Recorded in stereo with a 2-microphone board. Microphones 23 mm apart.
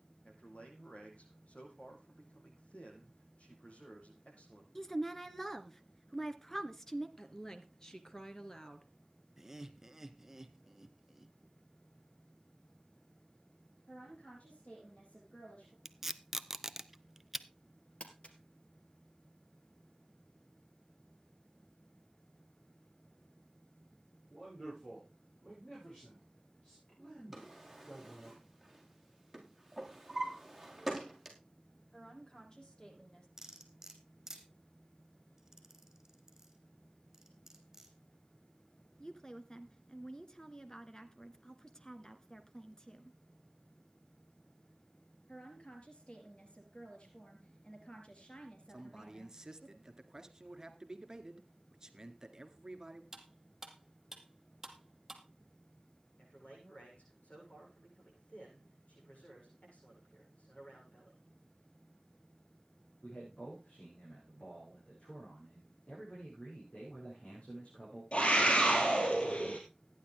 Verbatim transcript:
After laying her eggs, so far from becoming thin, she preserves an excellent... He's the man I love, whom I have promised to marry. At length, she cried aloud. Her unconscious stateliness of girlish... Wonderful, magnificent, splendid, Governor. Her unconscious stateliness. You play with them, and when you tell me about it afterwards, I'll pretend I was there playing too. Her unconscious stateliness of girlish form and the conscious shyness of Somebody her insisted that the question would have to be debated, which meant that everybody... After laying her eggs, so far from becoming thin, she preserves an excellent appearance and a round belly. We had both seen him at the ball at the Turon, and everybody agreed they were the handsomest couple.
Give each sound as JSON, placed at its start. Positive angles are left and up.
{"t": 0.2, "sound": "a man speaking", "side_deg": 75, "distance_m": 4.0}
{"t": 4.8, "sound": "a woman speaking", "side_deg": 10, "distance_m": 1.2}
{"t": 7.2, "sound": "a woman speaking", "side_deg": 25, "distance_m": 1.5}
{"t": 9.4, "sound": "laughter", "side_deg": -25, "distance_m": 1.1}
{"t": 13.9, "sound": "a woman speaking", "side_deg": 75, "distance_m": 6.0}
{"t": 15.8, "sound": "tape being pulled", "side_deg": -20, "distance_m": 0.6}
{"t": 18.0, "sound": "crumpling", "side_deg": 55, "distance_m": 2.5}
{"t": 24.3, "sound": "a man speaking", "side_deg": 45, "distance_m": 9.5}
{"t": 27.3, "sound": "a drawer", "side_deg": 5, "distance_m": 5.0}
{"t": 31.9, "sound": "a woman speaking", "side_deg": 35, "distance_m": 4.5}
{"t": 33.4, "sound": "cutlery clinking", "side_deg": -15, "distance_m": 3.5}
{"t": 39.0, "sound": "a woman speaking", "side_deg": 25, "distance_m": 1.2}
{"t": 45.3, "sound": "a woman speaking", "side_deg": 45, "distance_m": 2.5}
{"t": 48.7, "sound": "a man speaking", "side_deg": -35, "distance_m": 1.6}
{"t": 53.1, "sound": "cutlery clinking", "side_deg": -10, "distance_m": 2.0}
{"t": 56.2, "sound": "a man speaking", "side_deg": 80, "distance_m": 8.0}
{"t": 63.0, "sound": "a man speaking", "side_deg": 60, "distance_m": 6.5}
{"t": 68.1, "sound": "a scream", "side_deg": 55, "distance_m": 3.0}